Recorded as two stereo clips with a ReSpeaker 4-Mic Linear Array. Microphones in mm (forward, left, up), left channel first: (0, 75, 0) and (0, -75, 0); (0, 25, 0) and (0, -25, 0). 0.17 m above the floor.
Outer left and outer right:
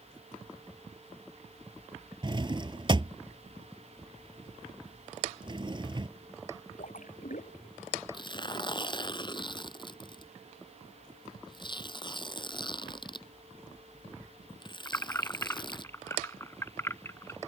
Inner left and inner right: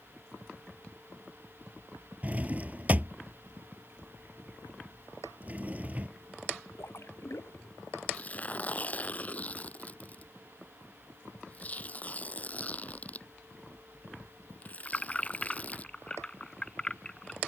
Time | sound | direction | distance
2.2 | a drawer | 35° right (ahead or behind) | ?
6.8 | a splash | 65° left (ahead or behind) | ?
8.1 | tearing paper | 30° left (ahead or behind) | ?
14.8 | keys jangling | 20° left (ahead or behind) | ?